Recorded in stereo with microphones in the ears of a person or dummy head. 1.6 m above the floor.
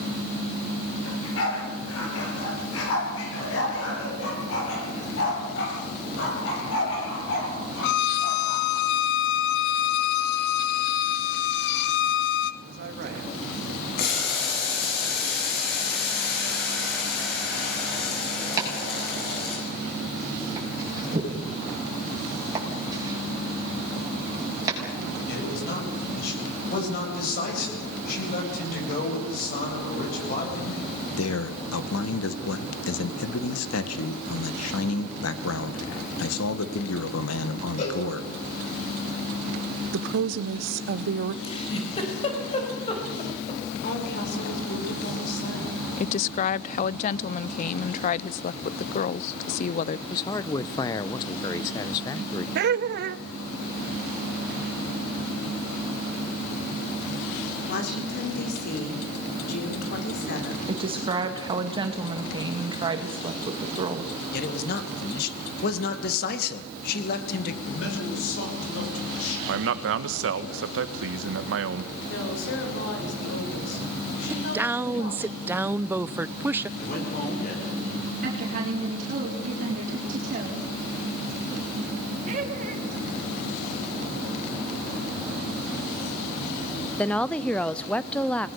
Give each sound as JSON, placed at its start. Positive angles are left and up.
{"t": 1.1, "sound": "a dog barking", "side_deg": 75, "distance_m": 7.0}
{"t": 7.8, "sound": "a violin", "side_deg": 70, "distance_m": 1.2}
{"t": 12.6, "sound": "a man speaking", "side_deg": -55, "distance_m": 2.5}
{"t": 14.0, "sound": "boiling", "side_deg": 50, "distance_m": 8.0}
{"t": 18.6, "sound": "chopping", "side_deg": -15, "distance_m": 6.5}
{"t": 25.3, "sound": "a man speaking", "side_deg": 55, "distance_m": 8.5}
{"t": 31.2, "sound": "a man speaking", "side_deg": 80, "distance_m": 1.8}
{"t": 37.8, "sound": "a cowbell", "side_deg": 45, "distance_m": 8.0}
{"t": 39.9, "sound": "a woman speaking", "side_deg": -65, "distance_m": 0.7}
{"t": 41.4, "sound": "a giggle", "side_deg": 25, "distance_m": 4.5}
{"t": 43.8, "sound": "a woman speaking", "side_deg": 65, "distance_m": 6.0}
{"t": 46.0, "sound": "a woman speaking", "side_deg": 45, "distance_m": 0.5}
{"t": 50.1, "sound": "a man speaking", "side_deg": 25, "distance_m": 0.8}
{"t": 52.5, "sound": "laughter", "side_deg": -60, "distance_m": 0.6}
{"t": 57.7, "sound": "a woman speaking", "side_deg": 50, "distance_m": 4.0}
{"t": 60.6, "sound": "a woman speaking", "side_deg": -30, "distance_m": 2.5}
{"t": 64.3, "sound": "a man speaking", "side_deg": 60, "distance_m": 2.0}
{"t": 67.7, "sound": "a man speaking", "side_deg": 85, "distance_m": 7.0}
{"t": 69.5, "sound": "a man speaking", "side_deg": -80, "distance_m": 1.5}
{"t": 72.0, "sound": "a woman speaking", "side_deg": 60, "distance_m": 6.0}
{"t": 74.3, "sound": "a woman speaking", "side_deg": -10, "distance_m": 0.5}
{"t": 76.8, "sound": "a man speaking", "side_deg": 55, "distance_m": 6.0}
{"t": 78.2, "sound": "a woman speaking", "side_deg": -45, "distance_m": 3.5}
{"t": 82.3, "sound": "laughter", "side_deg": -40, "distance_m": 3.5}
{"t": 87.0, "sound": "a woman speaking", "side_deg": 0, "distance_m": 0.5}